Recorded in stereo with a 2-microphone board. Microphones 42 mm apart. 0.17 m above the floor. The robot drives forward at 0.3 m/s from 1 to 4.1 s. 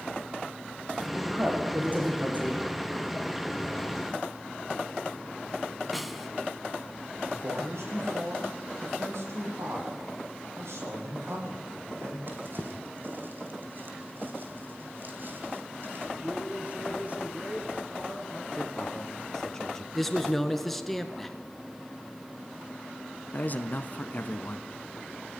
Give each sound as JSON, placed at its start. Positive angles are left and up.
{"t": 1.1, "sound": "a woman speaking", "side_deg": -40, "distance_m": 9.5}
{"t": 5.9, "sound": "a snare drum", "side_deg": -5, "distance_m": 1.2}
{"t": 7.3, "sound": "a man speaking", "side_deg": -80, "distance_m": 8.5}
{"t": 12.3, "sound": "a drawer", "side_deg": -50, "distance_m": 4.5}
{"t": 16.2, "sound": "a man speaking", "side_deg": -35, "distance_m": 5.0}
{"t": 18.5, "sound": "a man speaking", "side_deg": 15, "distance_m": 4.0}
{"t": 19.9, "sound": "a man speaking", "side_deg": 0, "distance_m": 2.0}
{"t": 23.3, "sound": "a man speaking", "side_deg": 40, "distance_m": 1.4}